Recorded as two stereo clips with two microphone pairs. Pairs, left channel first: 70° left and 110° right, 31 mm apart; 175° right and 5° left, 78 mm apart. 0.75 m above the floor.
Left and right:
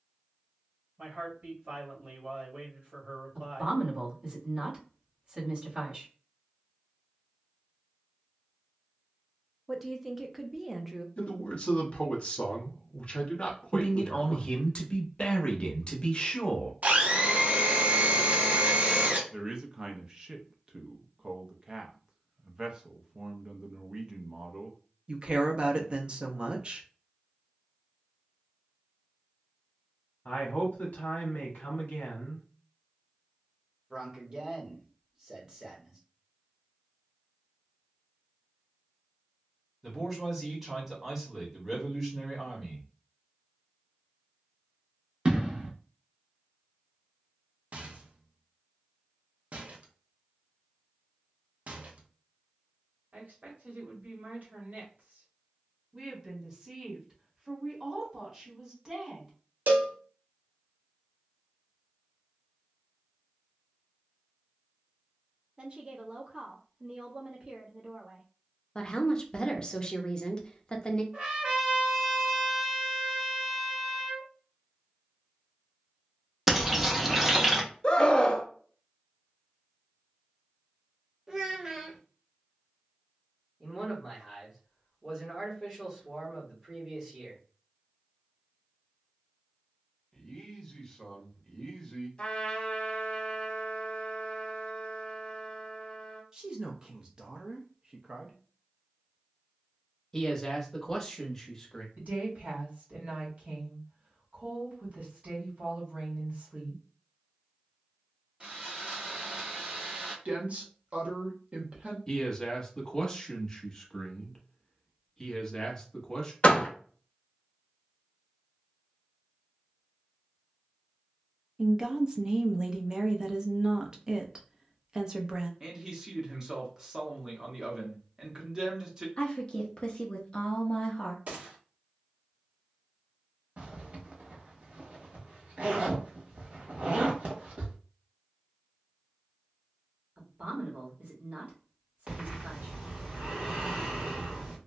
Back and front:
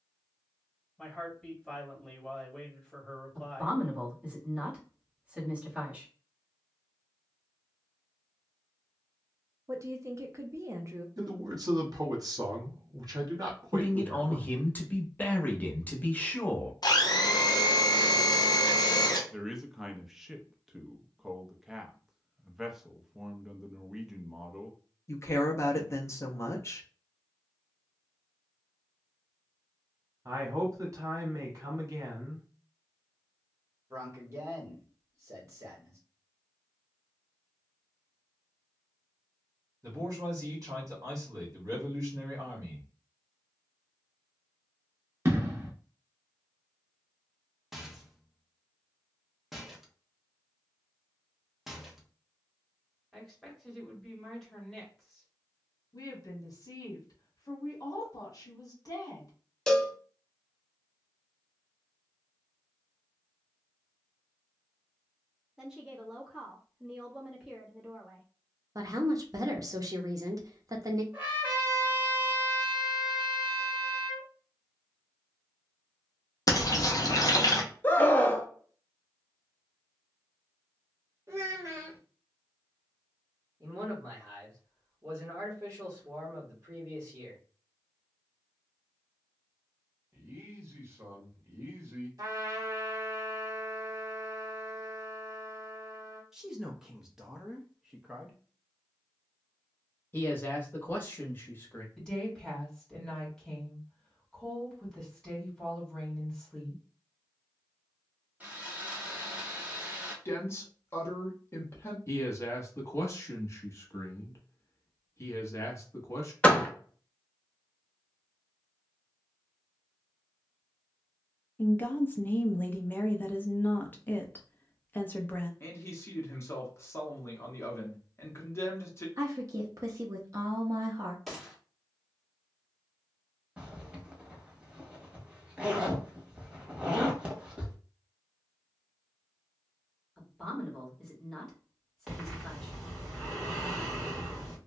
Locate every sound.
1.0 s a man speaking: 90° right, 1.7 m
3.4 s a woman speaking: 65° right, 1.4 m
9.7 s a woman speaking: 25° right, 0.5 m
11.2 s a man speaking: 25° left, 0.9 m
13.7 s a man speaking: 125° left, 0.7 m
16.8 s a blender: 145° right, 0.5 m
19.3 s a man speaking: 80° right, 0.6 m
25.1 s a woman speaking: 145° right, 0.6 m
30.2 s a man speaking: 50° left, 0.9 m
33.9 s a man speaking: 40° right, 1.3 m
39.8 s a man speaking: 25° right, 1.5 m
45.2 s an explosion: 55° right, 0.7 m
47.7 s a rattle: 85° right, 0.6 m
53.1 s a woman speaking: 85° right, 1.5 m
55.9 s a woman speaking: 170° right, 1.3 m
59.7 s a cowbell: 95° right, 0.6 m
65.6 s a woman speaking: 75° right, 1.2 m
68.8 s a woman speaking: 15° left, 0.6 m
71.1 s a trumpet: 55° right, 1.5 m
76.5 s frying: 175° left, 0.6 m
77.8 s a scream: 130° left, 0.7 m
81.3 s a child speaking: 40° right, 1.0 m
83.6 s a man speaking: 40° right, 1.3 m
90.1 s a man speaking: straight ahead, 1.1 m
92.2 s a trumpet: 20° left, 0.8 m
96.3 s a man speaking: 75° right, 0.6 m
100.1 s a man speaking: 145° left, 0.9 m
102.0 s a woman speaking: 95° right, 1.7 m
108.4 s sawing: 60° right, 1.2 m
110.2 s a woman speaking: 130° right, 1.0 m
112.1 s a man speaking: 145° left, 0.9 m
116.4 s a door slam: 115° left, 0.6 m
121.6 s a woman speaking: 145° right, 0.5 m
125.6 s a man speaking: 155° right, 0.9 m
129.2 s a woman speaking: 25° left, 0.5 m
131.3 s a gunshot: 90° right, 1.2 m
133.6 s a zipper: 70° right, 0.9 m
140.2 s a woman speaking: 90° right, 1.3 m
142.1 s breathing: 85° right, 1.5 m